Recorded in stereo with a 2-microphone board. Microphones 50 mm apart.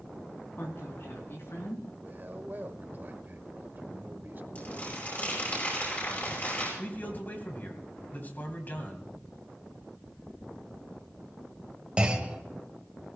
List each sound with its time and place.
0.6 s a woman speaking: 65° left (ahead or behind), 4.5 m
2.0 s a man speaking: 45° right (ahead or behind), 1.6 m
4.5 s crumpling: 40° left (ahead or behind), 10 m
6.8 s a man speaking: 40° left (ahead or behind), 2.5 m
12.0 s a clunk: 20° right (ahead or behind), 1.6 m